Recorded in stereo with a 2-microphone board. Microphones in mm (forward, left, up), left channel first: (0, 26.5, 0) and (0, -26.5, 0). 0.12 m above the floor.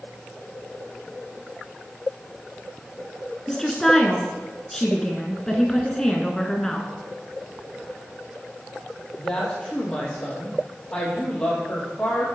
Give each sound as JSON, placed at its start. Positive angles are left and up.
{"t": 3.5, "sound": "a woman speaking", "side_deg": 10, "distance_m": 1.1}
{"t": 9.2, "sound": "a woman speaking", "side_deg": 15, "distance_m": 3.5}